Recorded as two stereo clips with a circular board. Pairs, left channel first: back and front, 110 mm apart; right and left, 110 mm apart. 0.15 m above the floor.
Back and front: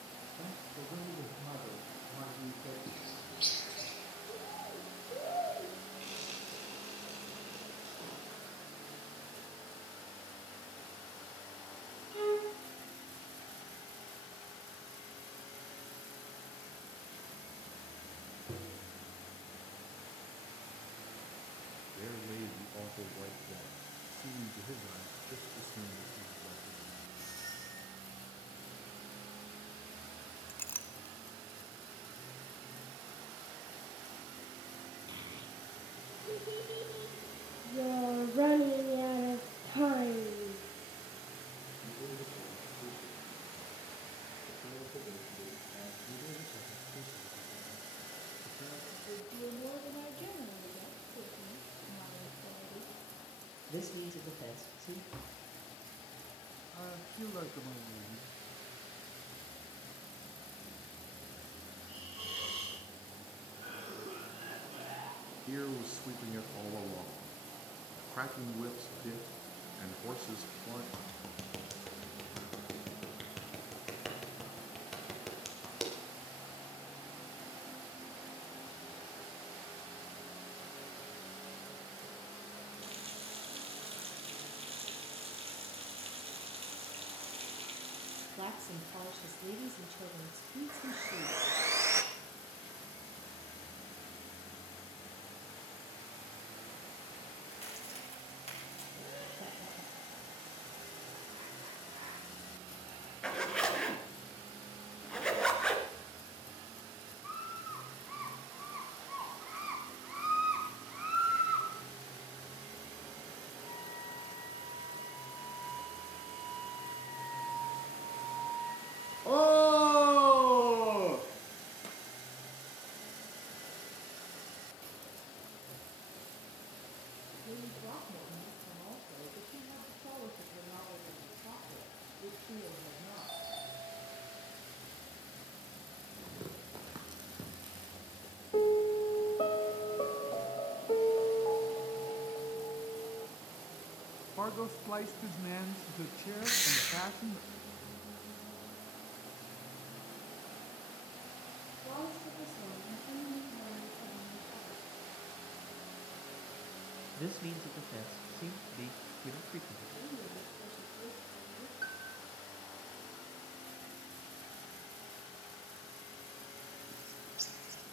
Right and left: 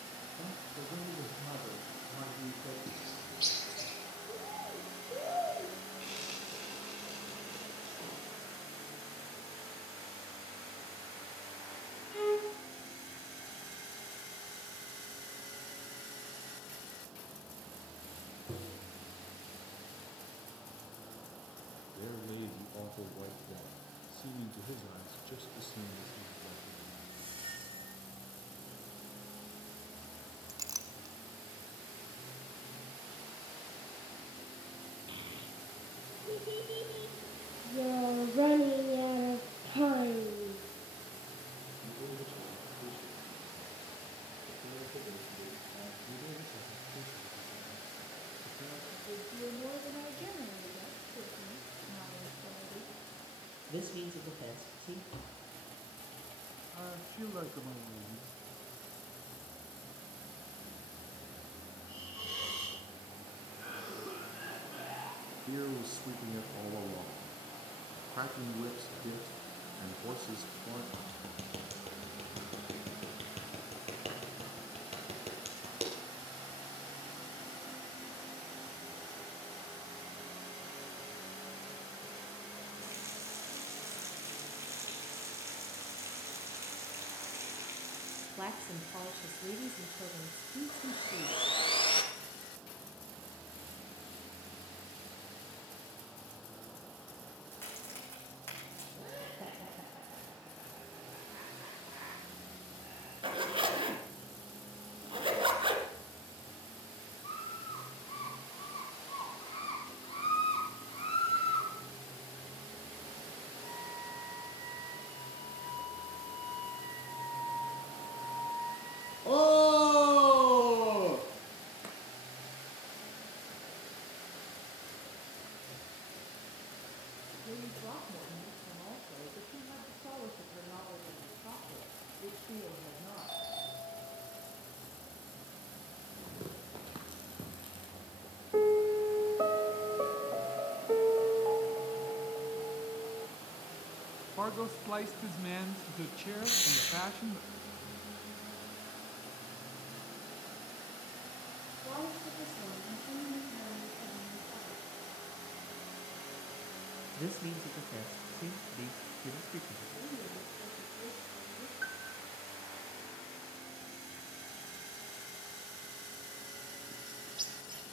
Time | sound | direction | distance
0.4 | a man speaking | 45° left | 4 m
2.9 | a bird | 140° right | 5 m
4.3 | a bird | 165° left | 3 m
6.0 | frying | 10° left | 9.5 m
12.1 | a violin | 175° right | 4 m
18.5 | tapping | 40° left | 1.8 m
22.0 | a man speaking | 65° right | 2.0 m
27.1 | a squeak | 125° left | 3 m
30.5 | a clink | 120° left | 0.9 m
35.1 | a child speaking | 50° left | 2 m
41.8 | a man speaking | 105° left | 4.5 m
46.1 | a man speaking | 140° left | 2.5 m
48.9 | a woman speaking | 165° left | 3.5 m
53.7 | a man speaking | 125° left | 4 m
55.1 | tapping | 80° right | 1.2 m
56.7 | a man speaking | 140° left | 1.5 m
61.9 | a hiss | 30° left | 10 m
63.5 | a cough | straight ahead | 7 m
65.5 | a man speaking | 80° left | 1.7 m
70.9 | a clap | 90° left | 3.5 m
82.8 | a running tap | 25° left | 2.5 m
88.4 | a woman speaking | 15° left | 2.5 m
90.7 | sawing | 60° right | 1.4 m
97.5 | a crack | 160° right | 7.5 m
99.0 | laughter | 15° left | 4 m
103.2 | a zipper | 100° left | 2 m
107.2 | a scream | 85° right | 2.5 m
113.6 | a flute | 25° left | 8.5 m
119.2 | a shout | 105° right | 2 m
121.8 | chopping | 160° left | 3 m
127.4 | a woman speaking | 20° left | 2.5 m
133.2 | a doorbell | 40° right | 4 m
136.2 | tearing paper | 50° left | 3 m
138.5 | a piano | 145° left | 0.6 m
144.4 | a man speaking | straight behind | 1.1 m
146.4 | a drill | 90° right | 1.8 m
151.8 | a woman speaking | 170° left | 6.5 m
157.2 | a man speaking | 60° left | 1.2 m
159.9 | a woman speaking | 150° right | 3.5 m
161.8 | a piano | 25° left | 0.8 m
166.9 | a bird | 65° left | 1.2 m